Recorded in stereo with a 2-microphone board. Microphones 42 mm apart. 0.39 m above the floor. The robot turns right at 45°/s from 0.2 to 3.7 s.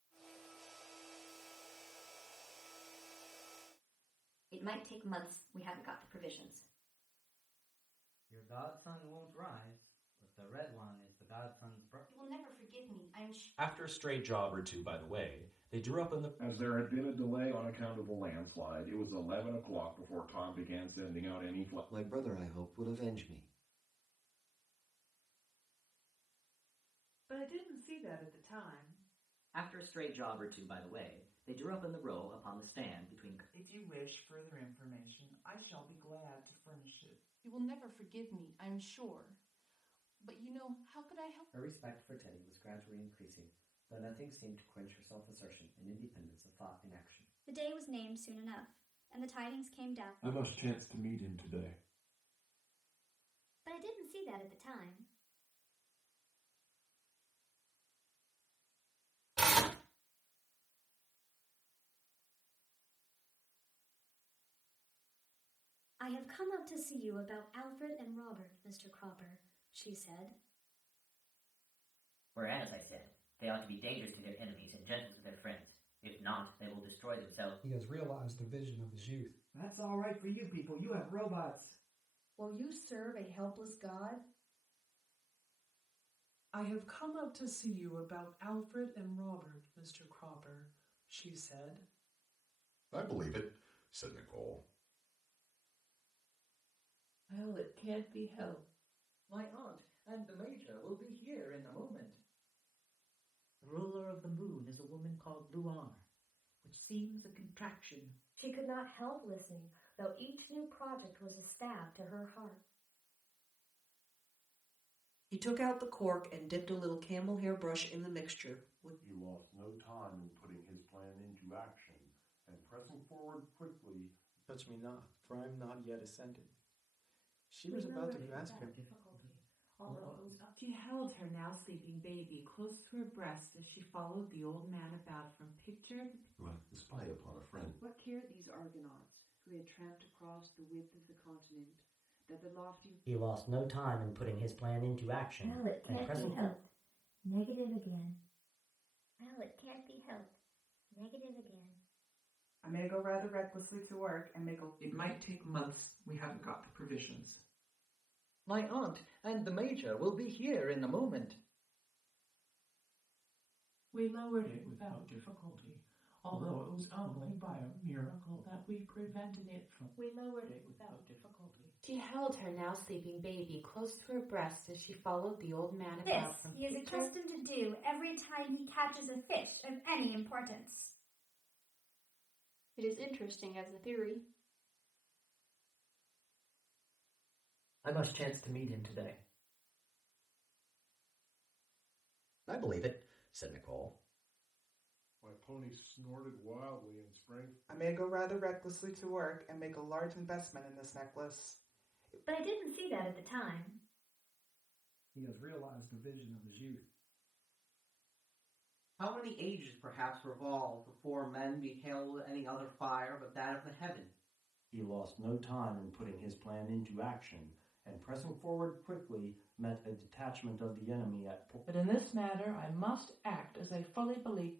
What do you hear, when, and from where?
4.5 s a woman speaking: 15° left (ahead or behind), 3 m
8.3 s a man speaking: 45° left (ahead or behind), 1.7 m
12.1 s a woman speaking: 5° right (ahead or behind), 3.5 m
13.6 s a man speaking: 20° right (ahead or behind), 1.2 m
16.4 s a man speaking: 35° left (ahead or behind), 3.5 m
21.9 s a man speaking: 10° right (ahead or behind), 0.9 m
27.3 s a woman speaking: 25° left (ahead or behind), 1.3 m
29.5 s a man speaking: 35° left (ahead or behind), 2 m
33.5 s a woman speaking: 55° left (ahead or behind), 2 m
37.4 s a woman speaking: 5° right (ahead or behind), 1.0 m
41.5 s a man speaking: 15° left (ahead or behind), 2 m
47.5 s a woman speaking: 15° right (ahead or behind), 1.0 m
50.2 s a man speaking: 60° left (ahead or behind), 2.5 m
53.7 s a woman speaking: 5° right (ahead or behind), 0.9 m
59.4 s tearing paper: 10° left (ahead or behind), 1.1 m
66.0 s a woman speaking: centre (ahead or behind), 1.3 m
72.4 s a man speaking: 50° left (ahead or behind), 2.0 m
77.6 s a man speaking: 10° right (ahead or behind), 1.3 m
79.5 s a man speaking: 55° left (ahead or behind), 2.5 m
82.4 s a woman speaking: 20° right (ahead or behind), 1.4 m
86.5 s a woman speaking: 5° right (ahead or behind), 1.9 m
92.9 s a man speaking: 5° right (ahead or behind), 1.7 m
97.3 s a woman speaking: 10° left (ahead or behind), 3 m
99.3 s a man speaking: 15° left (ahead or behind), 1.7 m
103.6 s a man speaking: 25° left (ahead or behind), 1.2 m
108.4 s a woman speaking: 45° left (ahead or behind), 1.6 m
115.3 s a woman speaking: 5° left (ahead or behind), 1.3 m
119.0 s a man speaking: 45° left (ahead or behind), 2.5 m
124.5 s a man speaking: centre (ahead or behind), 1.0 m
127.7 s a woman speaking: 65° left (ahead or behind), 3 m
130.6 s a woman speaking: 45° left (ahead or behind), 3 m
136.4 s a man speaking: centre (ahead or behind), 3 m
137.8 s a woman speaking: 30° left (ahead or behind), 4 m
143.1 s a man speaking: 10° left (ahead or behind), 1.2 m
145.4 s a woman speaking: 75° left (ahead or behind), 2.5 m
149.2 s a woman speaking: 40° left (ahead or behind), 1.2 m
152.6 s a woman speaking: 45° left (ahead or behind), 1.7 m
154.8 s a woman speaking: 20° left (ahead or behind), 4 m
158.5 s a man speaking: 25° left (ahead or behind), 1.0 m
163.9 s a woman speaking: 10° left (ahead or behind), 3.5 m
170.0 s a woman speaking: 35° left (ahead or behind), 1.5 m
171.8 s a woman speaking: 10° right (ahead or behind), 1.1 m
176.1 s a woman speaking: 55° left (ahead or behind), 1.6 m
182.8 s a woman speaking: 20° left (ahead or behind), 1.0 m
187.8 s a man speaking: 30° left (ahead or behind), 1.6 m
192.5 s a man speaking: 20° right (ahead or behind), 0.9 m
195.2 s a man speaking: 20° left (ahead or behind), 3 m
197.7 s a woman speaking: 15° left (ahead or behind), 1.0 m
202.3 s a woman speaking: 30° left (ahead or behind), 1.7 m
205.2 s a man speaking: 60° left (ahead or behind), 2.0 m
209.0 s a man speaking: 5° left (ahead or behind), 2.5 m
214.7 s a man speaking: 5° right (ahead or behind), 3 m
221.7 s a woman speaking: 25° left (ahead or behind), 1.8 m